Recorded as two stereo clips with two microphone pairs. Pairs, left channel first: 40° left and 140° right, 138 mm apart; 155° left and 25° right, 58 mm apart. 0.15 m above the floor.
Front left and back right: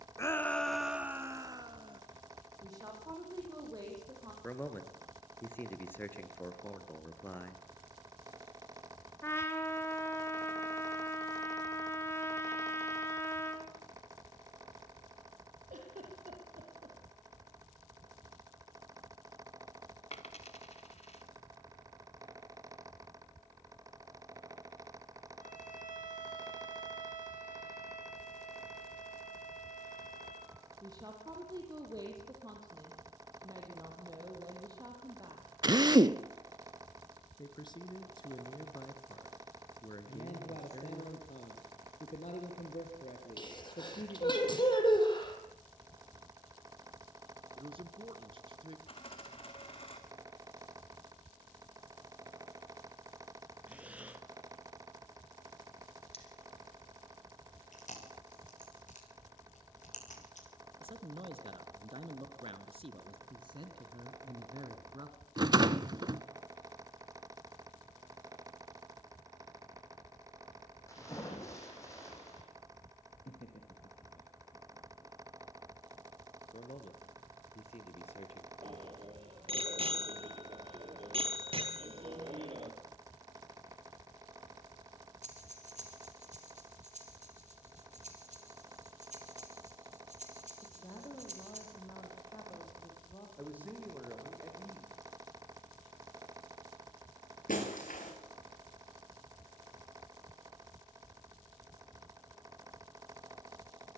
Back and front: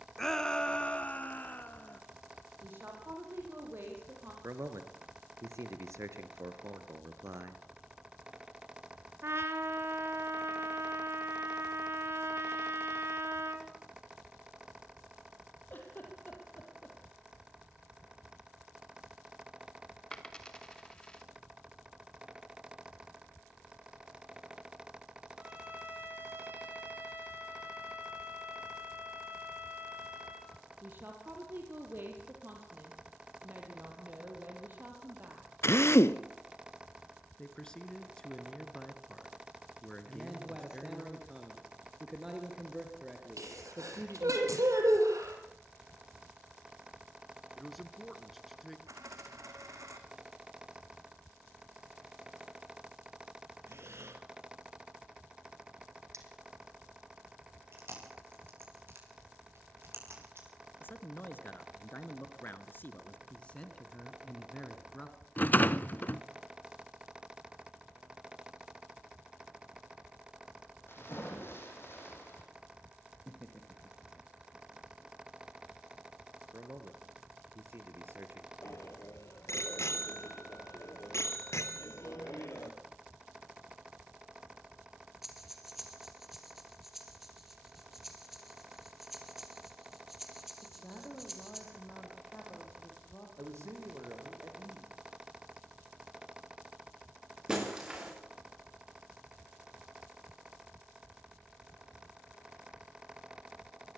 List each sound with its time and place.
0.2 s a shout: 80° left, 1.2 m; by 2.0 s 175° right, 1.5 m
2.6 s a woman speaking: 80° right, 8 m
4.4 s a man speaking: 35° right, 2.5 m
9.2 s a trumpet: 25° right, 2.5 m
15.7 s a giggle: 155° right, 5 m
20.1 s a dropped coin: 75° left, 2.5 m
25.4 s a violin: 20° left, 5 m
30.8 s a woman speaking: 80° right, 4 m
35.6 s a drill: 165° left, 0.7 m
37.4 s a man speaking: 80° left, 2.5 m
40.1 s a man speaking: 50° left, 2.5 m
43.4 s a sneeze: 15° right, 6 m
47.6 s a man speaking: 120° right, 1.4 m
48.9 s a dropped coin: 10° right, 3 m
53.7 s breathing: 60° right, 2.0 m
56.1 s cutlery clinking: 5° right, 4 m
57.7 s chewing: 15° left, 9 m
60.8 s a man speaking: 170° right, 1.6 m
63.3 s a man speaking: 155° right, 1.6 m
65.4 s a rattle: straight behind, 0.6 m
70.9 s a splash: 105° left, 7 m
73.3 s laughter: 50° left, 3 m
76.5 s a man speaking: 5° left, 2.5 m
78.6 s a bicycle bell: 175° left, 2.5 m
85.2 s breathing: 115° right, 5 m
90.6 s a woman speaking: 95° left, 6 m
93.4 s a man speaking: 65° right, 5.5 m
97.5 s breaking glass: 45° left, 7.5 m